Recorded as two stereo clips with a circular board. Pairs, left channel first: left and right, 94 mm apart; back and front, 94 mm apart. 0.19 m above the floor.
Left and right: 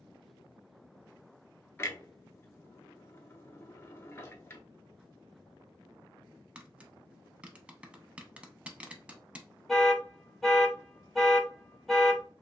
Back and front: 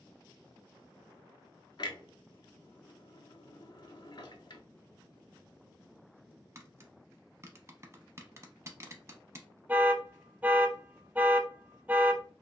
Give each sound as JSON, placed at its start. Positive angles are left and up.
{"t": 1.8, "sound": "a clunk", "azimuth_deg": 150, "distance_m": 0.6}
{"t": 6.5, "sound": "tapping", "azimuth_deg": -25, "distance_m": 0.6}
{"t": 9.7, "sound": "an alarm", "azimuth_deg": 5, "distance_m": 0.7}